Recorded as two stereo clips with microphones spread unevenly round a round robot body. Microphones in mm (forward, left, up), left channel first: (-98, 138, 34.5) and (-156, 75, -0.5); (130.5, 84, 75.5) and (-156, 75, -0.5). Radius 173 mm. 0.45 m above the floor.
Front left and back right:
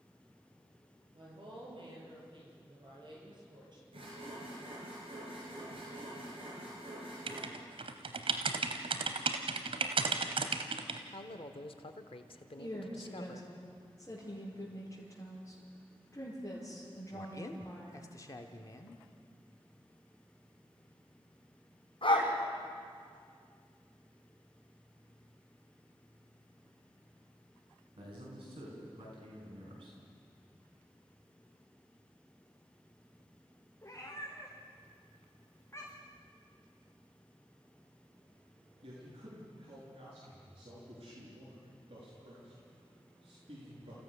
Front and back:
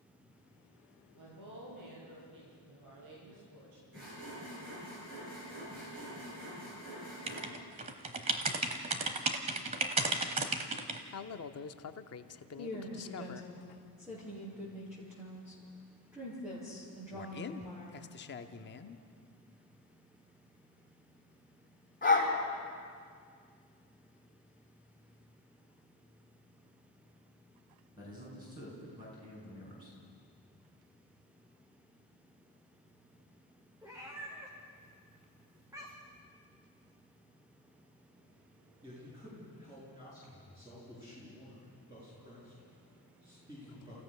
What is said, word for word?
My whole manner of thinking of Our Lady's fortune. How little those clever Greeks had been Here, able to discover. Benton, said he in good-natured tones. Drink this and drop it in the fire. Asked the Shaggy Man. That is understood, right here in the mirrors. Yet he couldn't help asking himself if she wanted thus perhaps speak in front of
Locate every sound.
1.1 s a woman speaking: 150° right, 8.5 m; by 3.8 s 165° right, 9 m
3.9 s sawing: 115° right, 7 m
7.3 s writing: 105° right, 0.6 m
11.1 s a man speaking: 35° left, 0.9 m
12.6 s a woman speaking: 100° left, 6.5 m
17.1 s a man speaking: 10° right, 0.9 m
22.0 s a dog barking: 60° left, 7 m
28.0 s a man speaking: 105° right, 4.5 m
33.8 s a cat meowing: 100° left, 6 m
38.8 s a man speaking: 100° right, 6.5 m